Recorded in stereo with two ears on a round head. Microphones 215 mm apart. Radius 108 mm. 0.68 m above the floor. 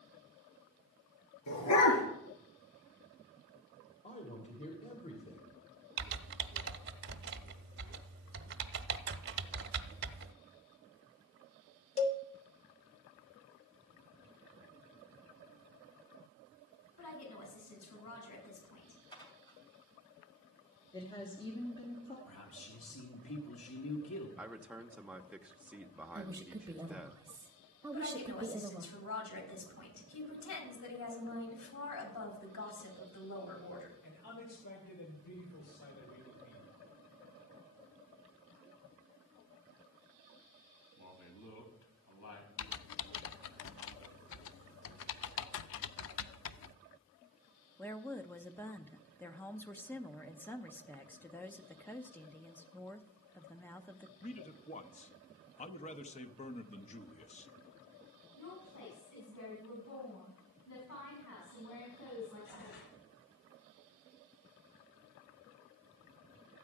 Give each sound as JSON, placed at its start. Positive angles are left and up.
{"t": 1.5, "sound": "a dog barking", "side_deg": 85, "distance_m": 4.5}
{"t": 4.0, "sound": "a man speaking", "side_deg": 30, "distance_m": 2.5}
{"t": 6.0, "sound": "typing on a keyboard", "side_deg": -45, "distance_m": 0.8}
{"t": 12.0, "sound": "a cowbell", "side_deg": 30, "distance_m": 1.4}
{"t": 17.0, "sound": "a woman speaking", "side_deg": 80, "distance_m": 7.0}
{"t": 19.1, "sound": "dishes clattering", "side_deg": 20, "distance_m": 2.5}
{"t": 20.9, "sound": "a woman speaking", "side_deg": 20, "distance_m": 1.4}
{"t": 22.3, "sound": "a man speaking", "side_deg": 60, "distance_m": 1.2}
{"t": 24.4, "sound": "a man speaking", "side_deg": -5, "distance_m": 0.7}
{"t": 26.1, "sound": "a woman speaking", "side_deg": -10, "distance_m": 0.8}
{"t": 27.9, "sound": "a woman speaking", "side_deg": 75, "distance_m": 4.0}
{"t": 34.0, "sound": "a man speaking", "side_deg": 70, "distance_m": 3.0}
{"t": 41.0, "sound": "a man speaking", "side_deg": 80, "distance_m": 3.5}
{"t": 42.6, "sound": "typing on a keyboard", "side_deg": 60, "distance_m": 0.6}
{"t": 47.8, "sound": "a woman speaking", "side_deg": 10, "distance_m": 0.7}
{"t": 54.2, "sound": "a man speaking", "side_deg": 30, "distance_m": 0.8}
{"t": 58.4, "sound": "a woman speaking", "side_deg": 65, "distance_m": 5.5}
{"t": 62.5, "sound": "tearing paper", "side_deg": 55, "distance_m": 3.5}